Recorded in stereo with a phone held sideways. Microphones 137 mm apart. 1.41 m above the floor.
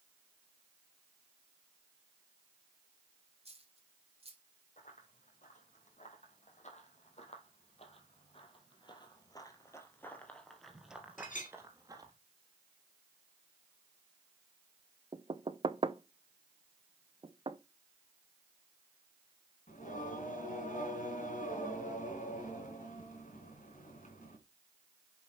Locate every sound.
3.5 s a dropped coin: 50° right (ahead or behind), 2.5 m
4.8 s running footsteps: 65° left (ahead or behind), 4.5 m; by 12.1 s 30° right (ahead or behind), 2.0 m
11.2 s a clink: 70° left (ahead or behind), 2 m
15.1 s knocking: 40° right (ahead or behind), 0.7 m
19.7 s singing: 70° left (ahead or behind), 4 m